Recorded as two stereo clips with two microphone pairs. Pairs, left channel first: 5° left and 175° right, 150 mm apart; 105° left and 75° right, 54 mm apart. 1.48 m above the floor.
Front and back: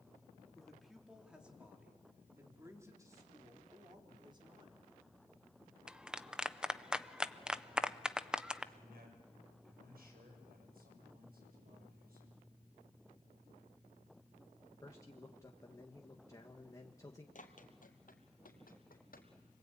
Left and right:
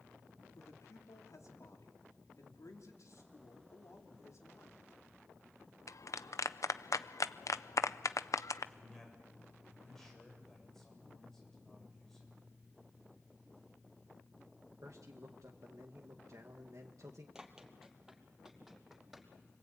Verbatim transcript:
For the pupil has a body and brings it to school along with his mind. And yet, I'm sure that in some minds it's not abusive. First he looked up, and then he looked down, and then tilting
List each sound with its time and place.
0.6 s a man speaking: 95° left, 3.5 m; by 4.9 s 130° left, 4 m
5.9 s a clap: 100° left, 0.6 m
8.7 s a man speaking: 170° right, 8 m
14.8 s a man speaking: 60° right, 1.5 m
17.4 s running footsteps: 5° left, 2.5 m; by 19.3 s 10° left, 4.5 m